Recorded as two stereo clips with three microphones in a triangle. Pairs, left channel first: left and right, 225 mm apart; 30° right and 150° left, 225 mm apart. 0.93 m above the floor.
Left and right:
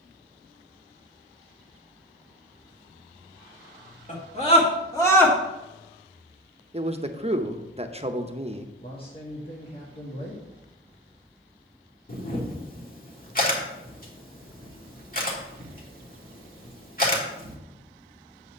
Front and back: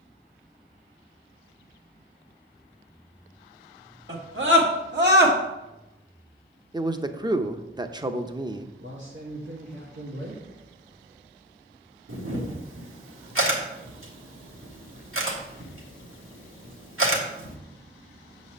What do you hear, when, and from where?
4.1 s a scream: 140° left, 1.9 m; by 5.4 s 175° left, 1.3 m
6.7 s a man speaking: 140° right, 0.6 m
8.8 s a man speaking: 130° left, 1.8 m
12.1 s a camera shutter: 135° left, 1.7 m